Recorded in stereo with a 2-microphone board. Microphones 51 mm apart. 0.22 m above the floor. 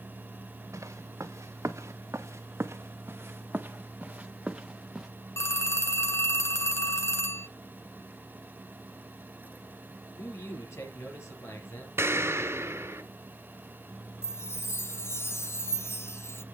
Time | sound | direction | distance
0.7 | footsteps | 85° right | 1.7 m
5.4 | a phone ringing | 60° left (ahead or behind) | 1.8 m
10.2 | a man speaking | 60° left (ahead or behind) | 6 m
12.0 | an explosion | 50° right (ahead or behind) | 2.5 m
14.2 | a chime | 55° left (ahead or behind) | 0.6 m